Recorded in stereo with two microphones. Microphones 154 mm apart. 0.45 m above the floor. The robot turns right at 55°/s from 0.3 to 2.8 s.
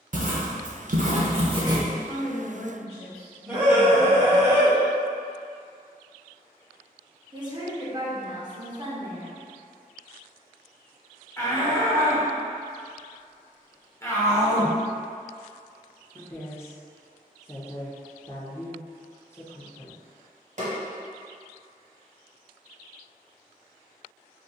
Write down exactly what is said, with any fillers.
He's heard of your garden house and the fun there. The bears said their value to comfort.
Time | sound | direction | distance
0.1 | writing | 105° right | 0.6 m
1.9 | a woman speaking | 50° left | 1.3 m
3.5 | a scream | 15° right (ahead or behind) | 1.2 m
7.3 | a woman speaking | 30° right (ahead or behind) | 0.8 m
11.4 | a shout | 20° left (ahead or behind) | 0.9 m
16.3 | a woman speaking | 15° left (ahead or behind) | 0.7 m
20.6 | a snare drum | 55° right (ahead or behind) | 1.0 m